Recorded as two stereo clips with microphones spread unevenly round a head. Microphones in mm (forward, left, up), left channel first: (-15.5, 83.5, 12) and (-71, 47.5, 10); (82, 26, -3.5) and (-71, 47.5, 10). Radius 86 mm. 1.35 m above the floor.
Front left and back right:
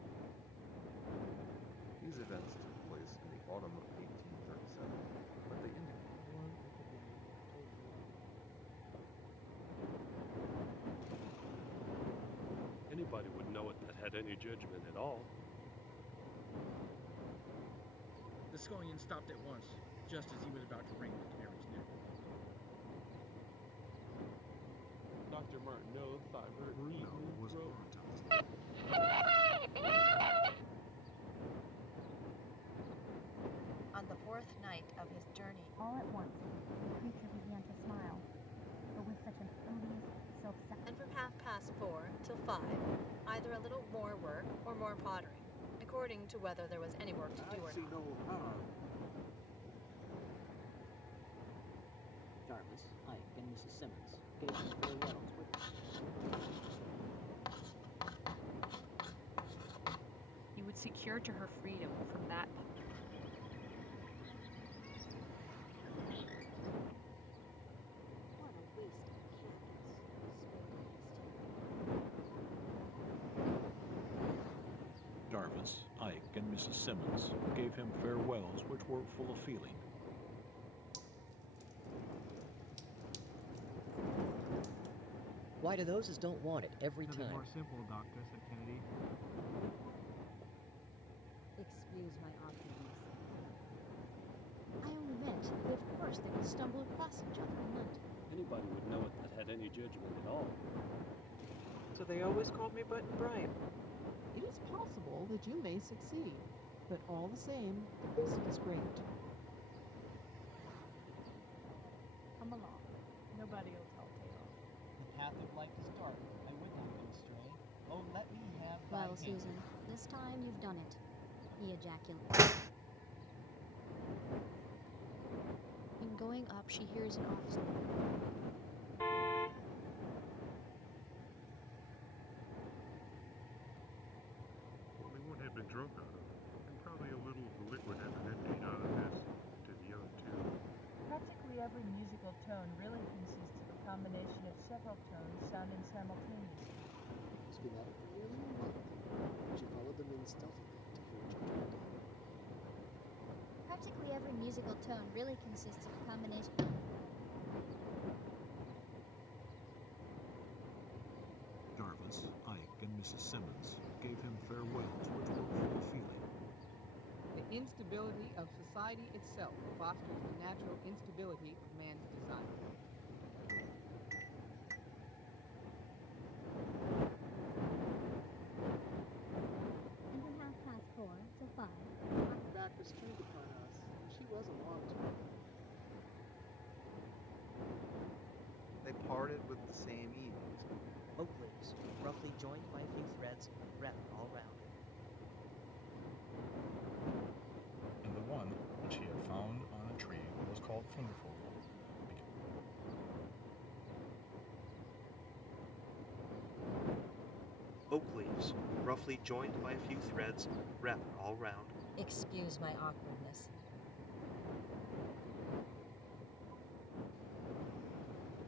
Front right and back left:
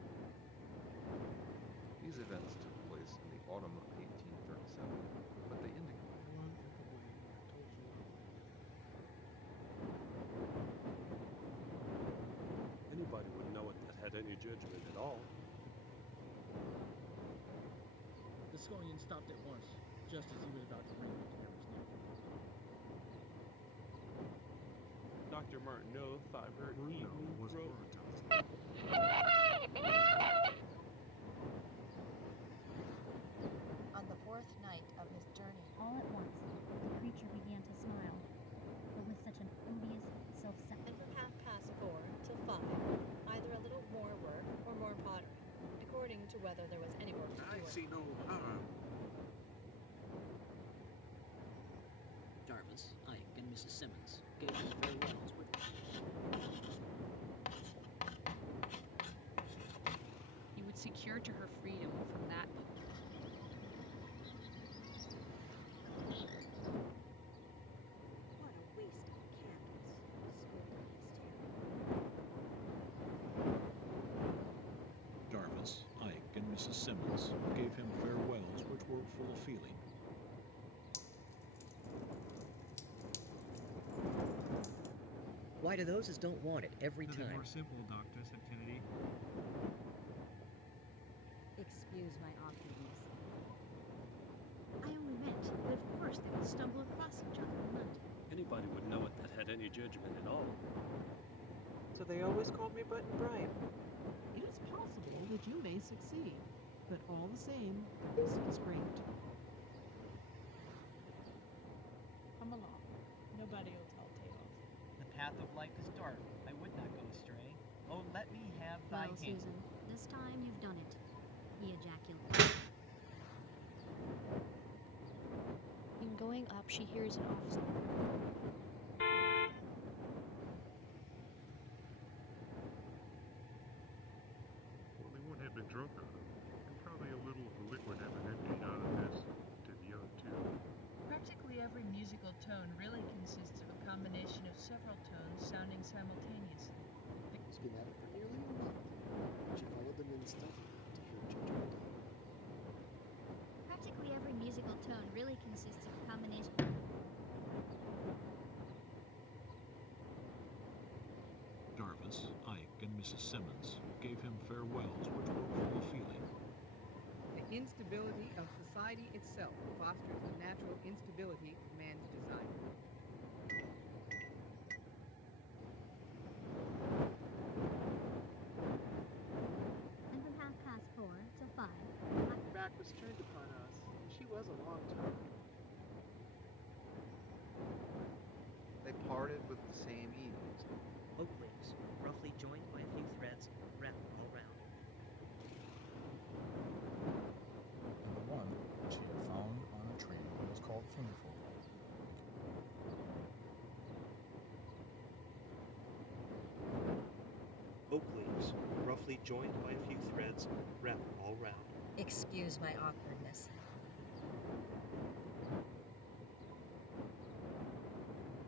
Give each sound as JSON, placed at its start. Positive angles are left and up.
{"t": 2.0, "sound": "a man speaking", "azimuth_deg": 85}
{"t": 6.1, "sound": "a man speaking", "azimuth_deg": -10}
{"t": 12.9, "sound": "a man speaking", "azimuth_deg": 100}
{"t": 18.5, "sound": "a man speaking", "azimuth_deg": 110}
{"t": 25.3, "sound": "a man speaking", "azimuth_deg": -90}
{"t": 26.7, "sound": "a man speaking", "azimuth_deg": 65}
{"t": 28.3, "sound": "a scream", "azimuth_deg": -125}
{"t": 33.9, "sound": "a woman speaking", "azimuth_deg": 110}
{"t": 35.8, "sound": "a woman speaking", "azimuth_deg": -70}
{"t": 40.9, "sound": "a woman speaking", "azimuth_deg": 125}
{"t": 47.4, "sound": "a man speaking", "azimuth_deg": -35}
{"t": 52.5, "sound": "a man speaking", "azimuth_deg": -40}
{"t": 54.5, "sound": "writing", "azimuth_deg": 35}
{"t": 60.6, "sound": "a woman speaking", "azimuth_deg": 155}
{"t": 62.8, "sound": "a bird", "azimuth_deg": 20}
{"t": 68.4, "sound": "a woman speaking", "azimuth_deg": 20}
{"t": 75.3, "sound": "a man speaking", "azimuth_deg": 150}
{"t": 80.9, "sound": "dripping", "azimuth_deg": -85}
{"t": 85.6, "sound": "a man speaking", "azimuth_deg": -140}
{"t": 87.1, "sound": "a man speaking", "azimuth_deg": -50}
{"t": 91.6, "sound": "a woman speaking", "azimuth_deg": 5}
{"t": 94.8, "sound": "a woman speaking", "azimuth_deg": -165}
{"t": 98.3, "sound": "a man speaking", "azimuth_deg": -5}
{"t": 102.0, "sound": "a woman speaking", "azimuth_deg": 95}
{"t": 104.3, "sound": "a woman speaking", "azimuth_deg": -170}
{"t": 108.2, "sound": "a cowbell", "azimuth_deg": 15}
{"t": 112.4, "sound": "a woman speaking", "azimuth_deg": -70}
{"t": 115.0, "sound": "a man speaking", "azimuth_deg": -95}
{"t": 118.9, "sound": "a woman speaking", "azimuth_deg": -175}
{"t": 122.3, "sound": "a door slam", "azimuth_deg": 170}
{"t": 126.0, "sound": "a woman speaking", "azimuth_deg": 50}
{"t": 129.0, "sound": "a car horn", "azimuth_deg": -40}
{"t": 135.0, "sound": "a man speaking", "azimuth_deg": 90}
{"t": 141.1, "sound": "a woman speaking", "azimuth_deg": -45}
{"t": 147.5, "sound": "a man speaking", "azimuth_deg": 20}
{"t": 153.7, "sound": "a woman speaking", "azimuth_deg": -175}
{"t": 156.6, "sound": "a sliding door", "azimuth_deg": -90}
{"t": 161.8, "sound": "a man speaking", "azimuth_deg": 75}
{"t": 167.3, "sound": "a man speaking", "azimuth_deg": -140}
{"t": 173.5, "sound": "a microwave", "azimuth_deg": -175}
{"t": 180.1, "sound": "a woman speaking", "azimuth_deg": -5}
{"t": 182.5, "sound": "a woman speaking", "azimuth_deg": -105}
{"t": 188.8, "sound": "a man speaking", "azimuth_deg": 90}
{"t": 191.2, "sound": "a man speaking", "azimuth_deg": -160}
{"t": 198.0, "sound": "a man speaking", "azimuth_deg": 105}
{"t": 207.9, "sound": "a man speaking", "azimuth_deg": 130}
{"t": 212.0, "sound": "a woman speaking", "azimuth_deg": 25}